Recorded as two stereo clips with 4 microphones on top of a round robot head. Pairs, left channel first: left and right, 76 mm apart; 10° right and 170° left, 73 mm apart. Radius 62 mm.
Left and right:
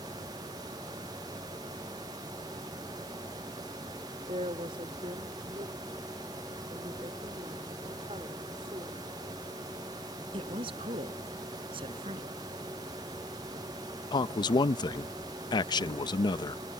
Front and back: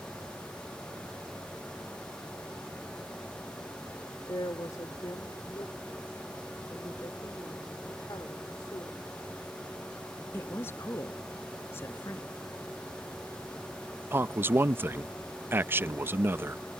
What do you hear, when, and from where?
4.3 s a woman speaking: 65° right
10.3 s a woman speaking: 75° right
14.1 s a man speaking: 110° left